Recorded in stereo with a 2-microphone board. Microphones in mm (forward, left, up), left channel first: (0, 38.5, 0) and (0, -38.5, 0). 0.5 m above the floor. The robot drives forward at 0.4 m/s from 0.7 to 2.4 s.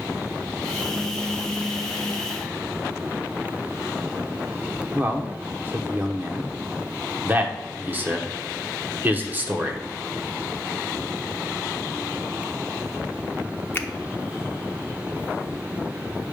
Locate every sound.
4.9 s a man speaking: 30° right (ahead or behind), 0.9 m
7.2 s a man speaking: 25° right (ahead or behind), 1.0 m
13.7 s a finger snap: 30° left (ahead or behind), 0.6 m